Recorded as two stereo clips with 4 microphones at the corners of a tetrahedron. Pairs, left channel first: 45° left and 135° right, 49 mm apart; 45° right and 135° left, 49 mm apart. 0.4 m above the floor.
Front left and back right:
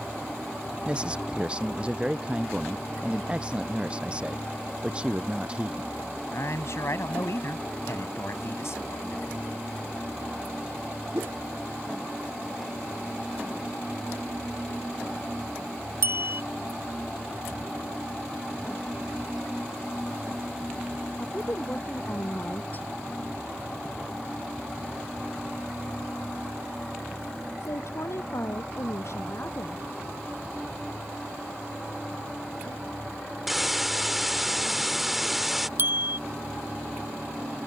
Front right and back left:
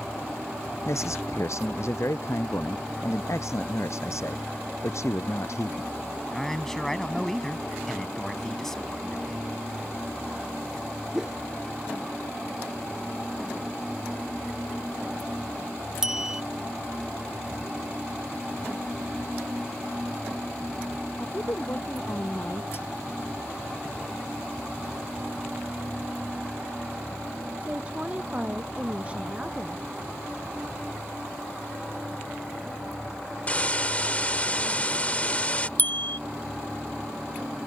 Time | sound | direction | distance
0.8 | a man speaking | 70° right | ?
6.3 | a man speaking | 35° left | ?
11.1 | a whoosh | 150° right | ?
16.0 | a bell | 150° right | ?
21.2 | a woman speaking | 10° right | ?
27.6 | a woman speaking | 65° left | ?
33.5 | a hiss | 55° right | ?
35.8 | a bell | 95° right | ?